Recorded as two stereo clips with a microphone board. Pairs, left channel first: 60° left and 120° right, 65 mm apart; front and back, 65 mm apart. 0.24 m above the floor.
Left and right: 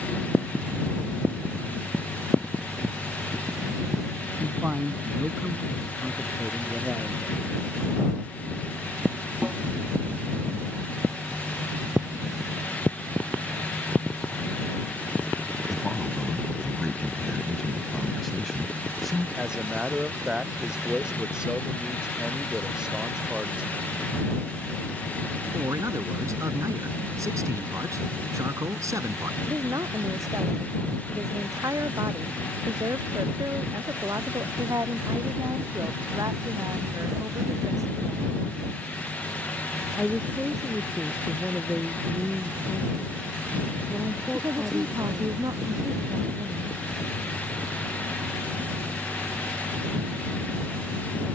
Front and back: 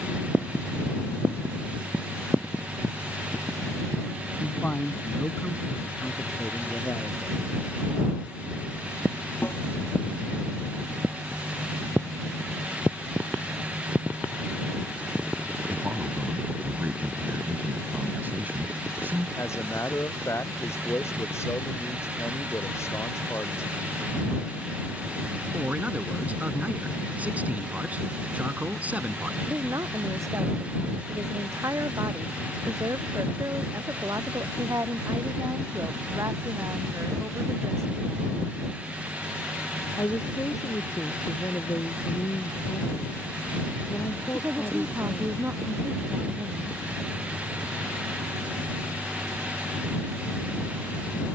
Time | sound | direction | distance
4.4 | a man speaking | 65° right | ?
9.4 | a snare drum | 55° right | ?
15.7 | a man speaking | 145° left | ?
19.4 | a man speaking | 45° right | ?
25.5 | a man speaking | 115° right | ?
29.4 | a woman speaking | 145° right | ?
34.6 | a woman speaking | 140° right | ?
40.0 | a woman speaking | 30° right | ?
44.3 | a woman speaking | 125° right | ?